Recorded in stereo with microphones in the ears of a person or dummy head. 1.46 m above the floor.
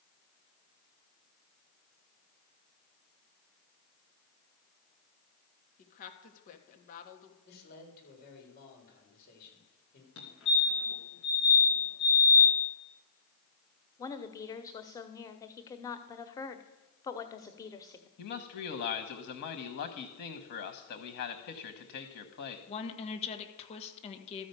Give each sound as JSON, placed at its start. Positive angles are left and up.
{"t": 5.8, "sound": "a woman speaking", "side_deg": 45, "distance_m": 1.5}
{"t": 7.5, "sound": "a man speaking", "side_deg": 55, "distance_m": 3.5}
{"t": 10.2, "sound": "a fire alarm", "side_deg": 65, "distance_m": 2.5}
{"t": 14.0, "sound": "a woman speaking", "side_deg": 15, "distance_m": 0.8}
{"t": 18.2, "sound": "a man speaking", "side_deg": 50, "distance_m": 1.0}
{"t": 22.7, "sound": "a woman speaking", "side_deg": 35, "distance_m": 1.2}